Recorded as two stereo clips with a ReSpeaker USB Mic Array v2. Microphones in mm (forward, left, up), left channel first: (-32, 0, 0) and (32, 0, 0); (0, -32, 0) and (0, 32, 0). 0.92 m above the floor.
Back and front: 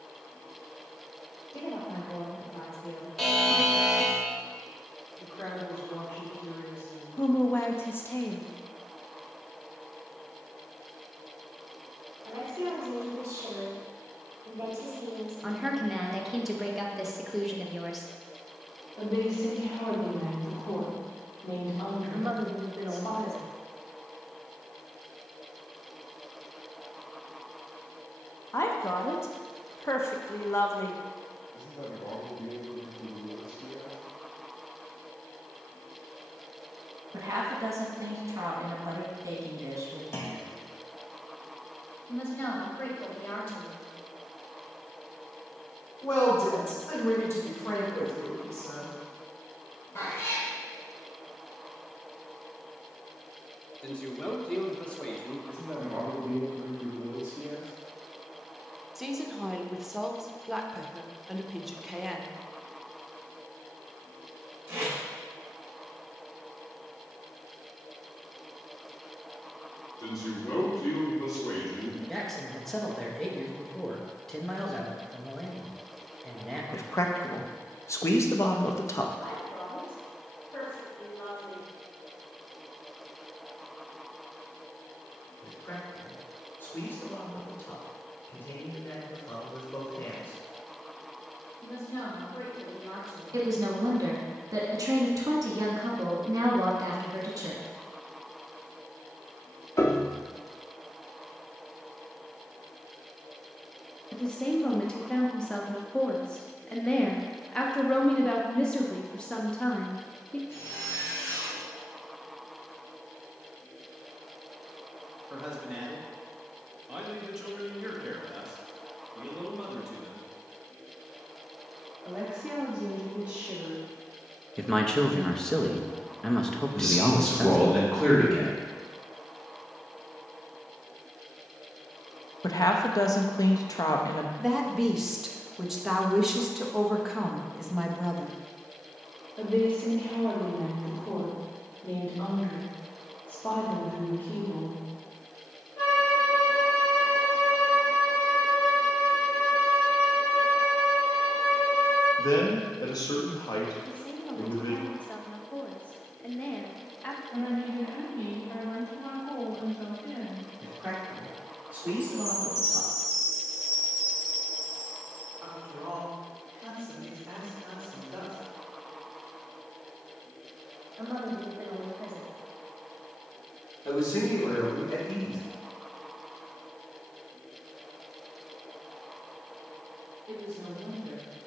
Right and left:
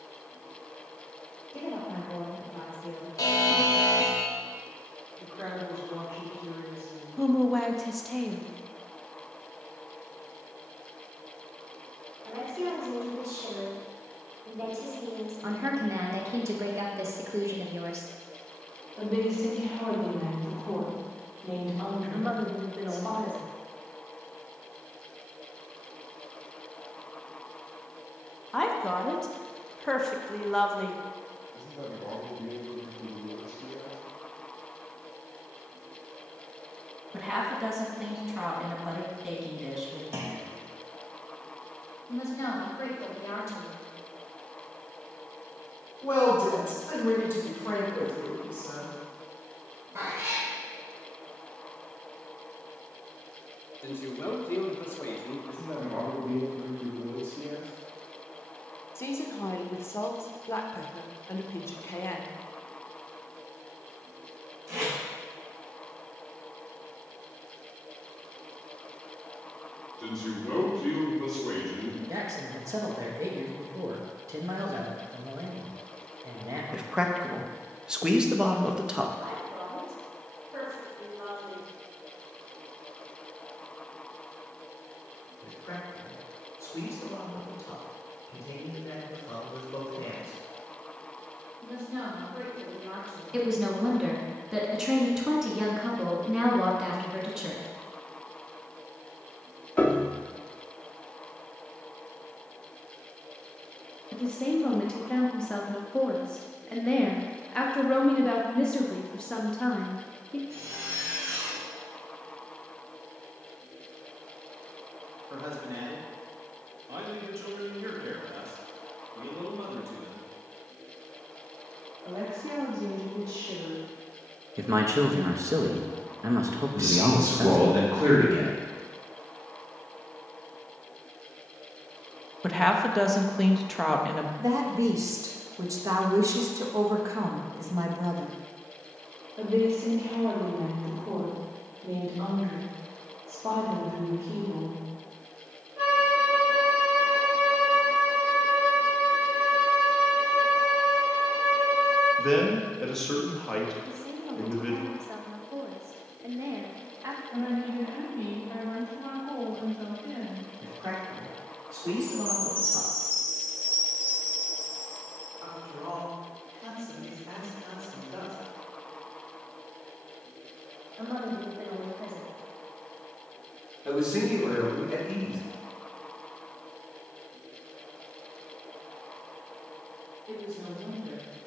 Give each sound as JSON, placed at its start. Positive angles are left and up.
{"t": 1.5, "sound": "a woman speaking", "azimuth_deg": -155, "distance_m": 2.5}
{"t": 3.2, "sound": "a buzzer", "azimuth_deg": -90, "distance_m": 0.7}
{"t": 5.2, "sound": "a woman speaking", "azimuth_deg": 135, "distance_m": 2.5}
{"t": 7.2, "sound": "a woman speaking", "azimuth_deg": 180, "distance_m": 0.6}
{"t": 12.2, "sound": "a woman speaking", "azimuth_deg": 45, "distance_m": 2.5}
{"t": 15.4, "sound": "a woman speaking", "azimuth_deg": 85, "distance_m": 0.9}
{"t": 19.0, "sound": "a woman speaking", "azimuth_deg": 175, "distance_m": 2.5}
{"t": 22.1, "sound": "a woman speaking", "azimuth_deg": 35, "distance_m": 1.0}
{"t": 28.5, "sound": "a woman speaking", "azimuth_deg": -170, "distance_m": 0.7}
{"t": 31.5, "sound": "a man speaking", "azimuth_deg": 170, "distance_m": 1.5}
{"t": 37.1, "sound": "a woman speaking", "azimuth_deg": 15, "distance_m": 1.5}
{"t": 40.1, "sound": "a clunk", "azimuth_deg": 135, "distance_m": 0.8}
{"t": 42.1, "sound": "a woman speaking", "azimuth_deg": -130, "distance_m": 1.6}
{"t": 46.0, "sound": "a woman speaking", "azimuth_deg": -145, "distance_m": 2.5}
{"t": 50.0, "sound": "a cat meowing", "azimuth_deg": 135, "distance_m": 1.6}
{"t": 53.8, "sound": "a man speaking", "azimuth_deg": -115, "distance_m": 0.7}
{"t": 55.5, "sound": "a man speaking", "azimuth_deg": 65, "distance_m": 1.1}
{"t": 59.0, "sound": "a woman speaking", "azimuth_deg": -85, "distance_m": 0.6}
{"t": 64.7, "sound": "tape being pulled", "azimuth_deg": 60, "distance_m": 3.0}
{"t": 70.0, "sound": "a man speaking", "azimuth_deg": -175, "distance_m": 2.5}
{"t": 72.1, "sound": "a man speaking", "azimuth_deg": 95, "distance_m": 1.1}
{"t": 76.7, "sound": "a man speaking", "azimuth_deg": 165, "distance_m": 0.7}
{"t": 79.2, "sound": "a woman speaking", "azimuth_deg": 130, "distance_m": 2.0}
{"t": 85.4, "sound": "a man speaking", "azimuth_deg": -130, "distance_m": 2.5}
{"t": 91.6, "sound": "a woman speaking", "azimuth_deg": 155, "distance_m": 2.0}
{"t": 93.3, "sound": "a woman speaking", "azimuth_deg": 10, "distance_m": 1.4}
{"t": 99.8, "sound": "a piano", "azimuth_deg": -150, "distance_m": 0.5}
{"t": 104.1, "sound": "a woman speaking", "azimuth_deg": -135, "distance_m": 0.6}
{"t": 110.5, "sound": "a zipper", "azimuth_deg": 130, "distance_m": 2.0}
{"t": 115.3, "sound": "a man speaking", "azimuth_deg": 75, "distance_m": 1.2}
{"t": 122.0, "sound": "a woman speaking", "azimuth_deg": 70, "distance_m": 1.9}
{"t": 124.6, "sound": "a man speaking", "azimuth_deg": 100, "distance_m": 0.7}
{"t": 126.7, "sound": "a man speaking", "azimuth_deg": 95, "distance_m": 1.8}
{"t": 132.4, "sound": "a woman speaking", "azimuth_deg": 180, "distance_m": 0.6}
{"t": 134.4, "sound": "a woman speaking", "azimuth_deg": 80, "distance_m": 0.8}
{"t": 139.4, "sound": "a woman speaking", "azimuth_deg": 120, "distance_m": 2.0}
{"t": 145.8, "sound": "a violin", "azimuth_deg": 140, "distance_m": 3.0}
{"t": 152.2, "sound": "a man speaking", "azimuth_deg": -175, "distance_m": 1.0}
{"t": 153.8, "sound": "a woman speaking", "azimuth_deg": 120, "distance_m": 0.9}
{"t": 157.3, "sound": "a woman speaking", "azimuth_deg": -145, "distance_m": 2.0}
{"t": 160.6, "sound": "a man speaking", "azimuth_deg": 65, "distance_m": 2.0}
{"t": 162.0, "sound": "a chime", "azimuth_deg": 145, "distance_m": 1.8}
{"t": 165.4, "sound": "a man speaking", "azimuth_deg": 60, "distance_m": 2.5}
{"t": 171.0, "sound": "a woman speaking", "azimuth_deg": 50, "distance_m": 1.3}
{"t": 173.8, "sound": "a man speaking", "azimuth_deg": 165, "distance_m": 2.0}
{"t": 180.3, "sound": "a woman speaking", "azimuth_deg": 45, "distance_m": 1.5}